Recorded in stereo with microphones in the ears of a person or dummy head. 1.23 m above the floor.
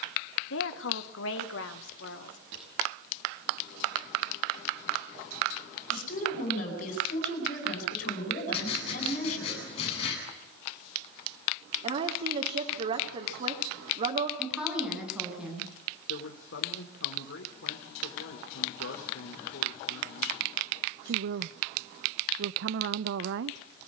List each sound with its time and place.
0.5 s a woman speaking: 80° left, 2.0 m; by 2.4 s 75° left (ahead or behind), 3 m
2.5 s crushing: 70° right (ahead or behind), 6 m
5.9 s a woman speaking: 50° left (ahead or behind), 9 m
8.5 s writing: 40° left (ahead or behind), 8 m
11.8 s a woman speaking: 40° right (ahead or behind), 2.5 m
14.4 s a woman speaking: centre (ahead or behind), 9 m
16.1 s a man speaking: 65° left (ahead or behind), 3 m
21.0 s a woman speaking: 65° right (ahead or behind), 0.6 m